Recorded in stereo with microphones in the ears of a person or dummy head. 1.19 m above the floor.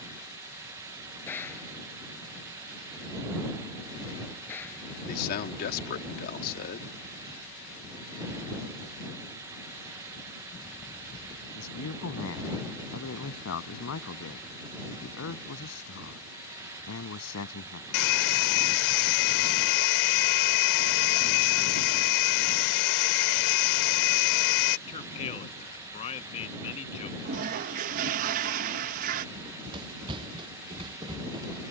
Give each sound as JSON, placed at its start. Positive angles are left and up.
{"t": 1.3, "sound": "a gunshot", "side_deg": 15}
{"t": 5.1, "sound": "a man speaking", "side_deg": 55}
{"t": 11.6, "sound": "a man speaking", "side_deg": 85}
{"t": 17.9, "sound": "a hair dryer", "side_deg": 70}
{"t": 24.9, "sound": "a man speaking", "side_deg": 35}
{"t": 27.2, "sound": "a toilet flushing", "side_deg": -45}
{"t": 29.4, "sound": "running footsteps", "side_deg": -30}